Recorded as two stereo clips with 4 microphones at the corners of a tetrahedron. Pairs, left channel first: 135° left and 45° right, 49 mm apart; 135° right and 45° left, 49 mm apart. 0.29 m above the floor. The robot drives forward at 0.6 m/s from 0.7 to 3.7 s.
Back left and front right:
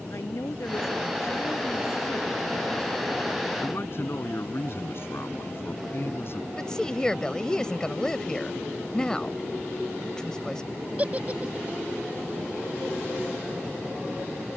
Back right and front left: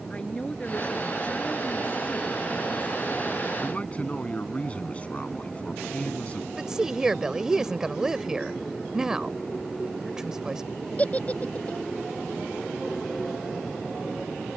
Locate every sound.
0.1 s a woman speaking: 155° left; by 4.2 s 160° left
3.6 s a man speaking: 160° left
6.5 s a woman speaking: 95° left
11.0 s a giggle: 90° right